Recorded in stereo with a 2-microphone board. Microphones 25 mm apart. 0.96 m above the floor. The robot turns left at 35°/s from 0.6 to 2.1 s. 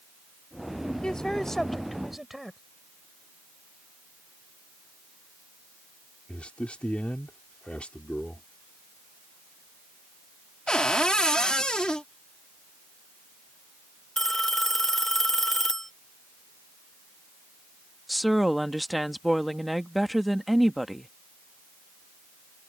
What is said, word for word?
He is very subject to his attack. Is this the end? Asked the girl. Searle understands boiling an egg better than anybody.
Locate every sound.
1.0 s a man speaking: 35° left; by 2.6 s 5° right
6.3 s a man speaking: 50° left (ahead or behind)
10.7 s a cupboard door: 30° left (ahead or behind)
14.2 s a phone ringing: 15° left (ahead or behind)
18.1 s a woman speaking: centre (ahead or behind)